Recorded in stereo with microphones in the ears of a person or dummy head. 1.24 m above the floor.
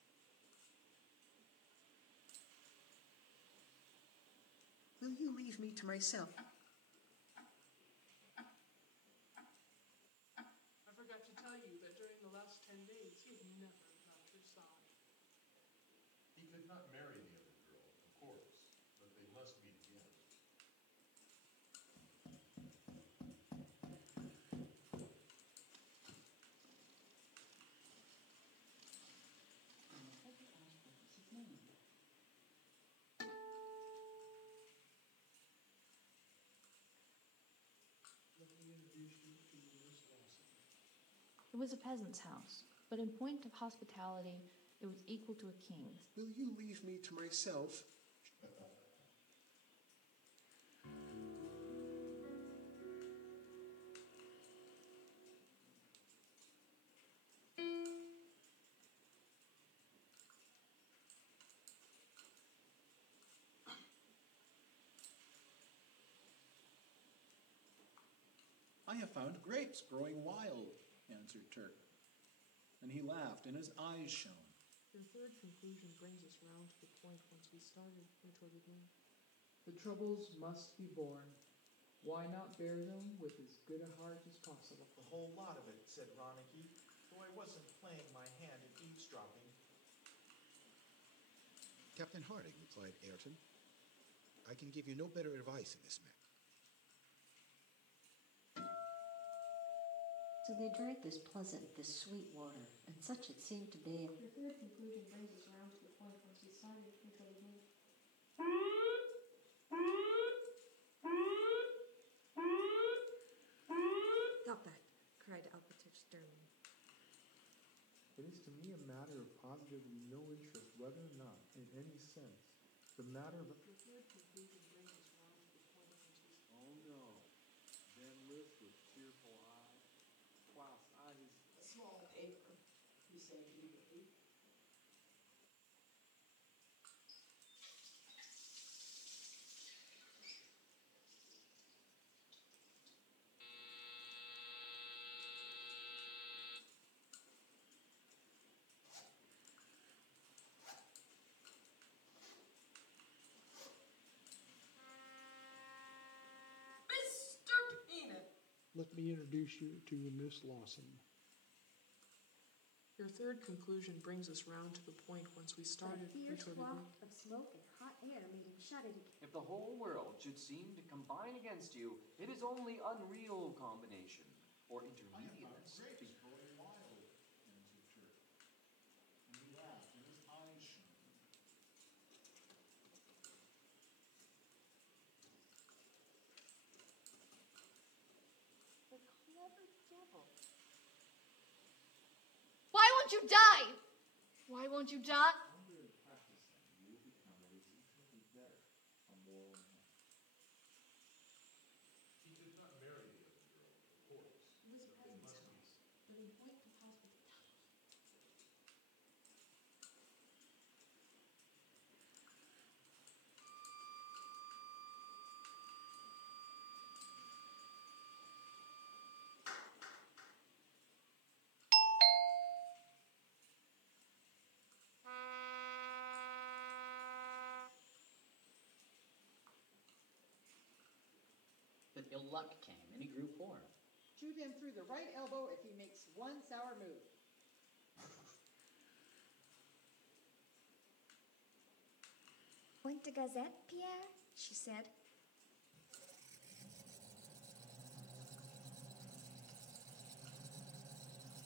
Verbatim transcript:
Will you leave me to myself? I forgot to tell you that during the last ten days, he had never left her side. He could not marry the other girl, of course, but they must meet again. It was a peasant's house, but in point of hospitality, it was equal to a king's. Will you leave me to myself? I have found grapes growing wild, answered Turk. And he laughed, and his eyes shone. Your third conclusion brings us round to the point whence we started, retorted he. The troubles must be borne. Why not bear them with as good a heart as possible? The whole lot of it, said Ronicky, though I wasn't playing my hand at eavesdropping. Captain Harding, replied Ayrton, I can give you no better advice in this matter. So they drank this pleasant, this sweet water, and such it seemed to be. Your third conclusion brings us round to the point whence we started, retorted he. Stop that, cried Alpátych sternly. It is to me a matter of positively no interest whether or not, in any sense, the matter of... Your third conclusion brings us round to the point whence we started. Oh no, Van Lith with tearful eyes. Whilst I his a small paper, he said eagerly. Mister Peanut! Let me introduce you to Miss Lawson. Your third conclusion brings us round to the point whence we started. A fierce waft of smoke and hot air made him shudder. If the whole world should seem to combine against you, it is only unreal combination, or intermediateness. I have found grapes growing wild, answered Turk. And he laughed, and his eyes shone. The clever devil. Why won't you die? Why won't you die? Under and practice them, you will become what is infinitely better, a moral man. He did not marry the other girl, of course. It was a peasant's house, but in point of hospitality. But ill luck came, and he grew poor. Shoot him through the right elbow if he makes one sour move. Want a gazette, Pierre? She said.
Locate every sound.
5.0 s a man speaking: 75° left (ahead or behind), 1.1 m
6.4 s ticking: 75° left (ahead or behind), 3.5 m
10.9 s a woman speaking: 80° left, 3 m
16.4 s a man speaking: 15° left (ahead or behind), 6 m
22.0 s tapping: 25° left (ahead or behind), 2.5 m
25.7 s a drawer: 30° right (ahead or behind), 1.9 m
29.9 s a woman speaking: 5° left (ahead or behind), 9 m
33.2 s a guitar: 60° left (ahead or behind), 2.5 m
38.4 s a man speaking: 55° left (ahead or behind), 4.5 m
41.5 s a woman speaking: 5° right (ahead or behind), 1.1 m
46.2 s a man speaking: 45° right (ahead or behind), 1.2 m
48.4 s laughter: 40° left (ahead or behind), 6 m
50.8 s a piano: 80° left, 5 m
57.6 s a piano: 55° left (ahead or behind), 1.1 m
63.6 s a cough: 10° left (ahead or behind), 3 m
68.9 s a man speaking: 50° right (ahead or behind), 1.0 m
74.9 s a woman speaking: 65° left (ahead or behind), 0.9 m
79.7 s a woman speaking: 30° left (ahead or behind), 1.6 m
85.0 s a man speaking: 25° left (ahead or behind), 3 m
92.0 s a man speaking: 50° right (ahead or behind), 0.5 m
98.6 s a guitar: 90° left, 3.5 m
100.4 s a woman speaking: 10° right (ahead or behind), 2.5 m
104.2 s a woman speaking: 40° left (ahead or behind), 9 m
108.4 s an alarm: 20° left (ahead or behind), 7.5 m
114.5 s a woman speaking: 60° right (ahead or behind), 0.8 m
118.2 s a man speaking: 5° left (ahead or behind), 1.2 m
123.6 s a woman speaking: 30° left (ahead or behind), 7.5 m
126.5 s a man speaking: 15° left (ahead or behind), 2.5 m
131.6 s a woman speaking: 15° left (ahead or behind), 8.5 m
137.1 s a running tap: 35° left (ahead or behind), 7 m
143.4 s a buzzer: 40° left (ahead or behind), 1.2 m
148.8 s a zipper: 50° left (ahead or behind), 6 m
154.8 s a trumpet: 50° left (ahead or behind), 3.5 m
156.9 s a shout: 85° left, 3.5 m
158.7 s a man speaking: 40° left (ahead or behind), 0.6 m
163.0 s a woman speaking: 75° left (ahead or behind), 1.5 m
165.8 s a woman speaking: 65° left (ahead or behind), 1.1 m
169.2 s a man speaking: centre (ahead or behind), 2.5 m
175.1 s a man speaking: 35° left (ahead or behind), 8.5 m
181.9 s writing: 70° left (ahead or behind), 6 m
188.9 s a woman speaking: 5° right (ahead or behind), 2 m
192.7 s a shout: centre (ahead or behind), 1.0 m
195.4 s a man speaking: 5° left (ahead or behind), 10 m
202.2 s a man speaking: 65° left (ahead or behind), 5.5 m
204.6 s a woman speaking: 80° left, 4 m
207.2 s whispering: 35° left (ahead or behind), 2 m
213.4 s a violin: 45° right (ahead or behind), 1.6 m
219.5 s a clap: 80° left, 5 m
221.7 s a doorbell: 40° right (ahead or behind), 0.6 m
225.0 s a trumpet: 60° right (ahead or behind), 1.1 m
231.9 s a man speaking: 15° right (ahead or behind), 2 m
234.2 s a woman speaking: 15° left (ahead or behind), 3 m
238.0 s breathing: 10° left (ahead or behind), 7 m
242.8 s a woman speaking: 55° left (ahead or behind), 1.0 m
245.7 s a squeak: 15° right (ahead or behind), 0.5 m